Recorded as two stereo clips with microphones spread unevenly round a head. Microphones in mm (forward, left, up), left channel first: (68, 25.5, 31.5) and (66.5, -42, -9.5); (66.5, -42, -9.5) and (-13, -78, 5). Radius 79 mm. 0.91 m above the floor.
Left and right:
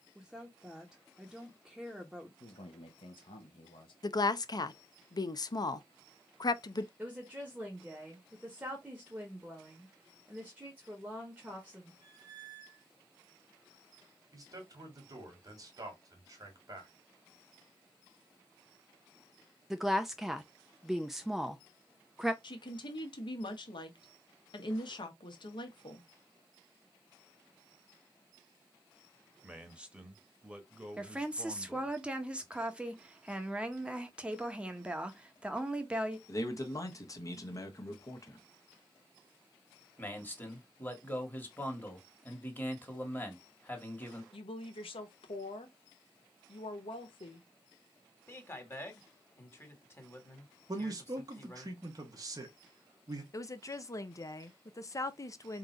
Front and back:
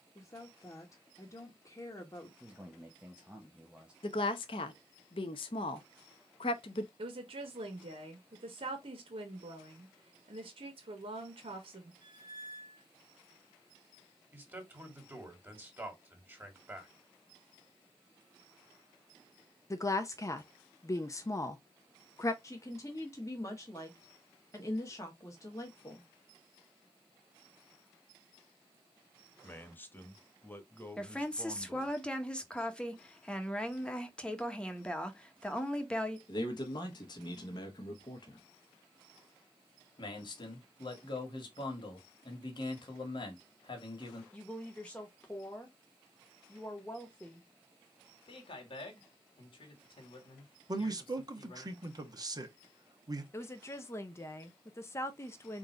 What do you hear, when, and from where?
0.1 s a woman speaking: 20° right, 1.2 m
2.4 s a man speaking: 120° left, 1.2 m
4.0 s a woman speaking: 45° left, 0.6 m
7.0 s a woman speaking: 140° right, 1.5 m
12.0 s a squeak: 120° right, 1.5 m
14.3 s a man speaking: 85° right, 2 m
19.7 s a woman speaking: 20° right, 0.6 m
22.4 s a woman speaking: 60° left, 1.2 m
29.4 s a man speaking: 35° right, 1.4 m
31.0 s a woman speaking: 45° right, 1.2 m
36.3 s a man speaking: 30° left, 1.3 m
40.0 s a man speaking: 10° left, 1.8 m
44.3 s a woman speaking: 95° left, 1.0 m
48.3 s a man speaking: 25° left, 1.8 m
50.7 s a man speaking: 110° right, 1.2 m
53.3 s a woman speaking: 25° left, 0.7 m